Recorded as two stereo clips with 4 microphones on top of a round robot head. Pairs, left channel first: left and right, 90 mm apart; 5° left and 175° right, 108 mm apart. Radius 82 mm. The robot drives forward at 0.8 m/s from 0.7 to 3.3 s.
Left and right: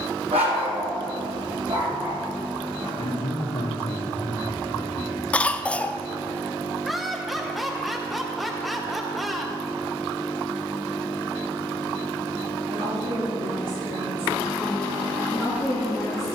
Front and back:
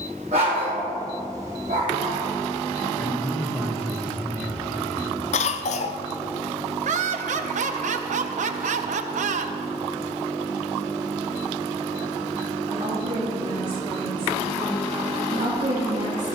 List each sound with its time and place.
0.3 s a dog barking: 130° right, 2.5 m; by 2.9 s 150° right, 3.5 m
3.0 s a man speaking: 85° left, 3 m; by 5.2 s 90° left, 3 m
5.3 s a cough: 15° left, 0.7 m
6.8 s laughter: straight behind, 0.8 m
12.7 s a woman speaking: 125° right, 5 m
15.3 s a woman speaking: 175° right, 2 m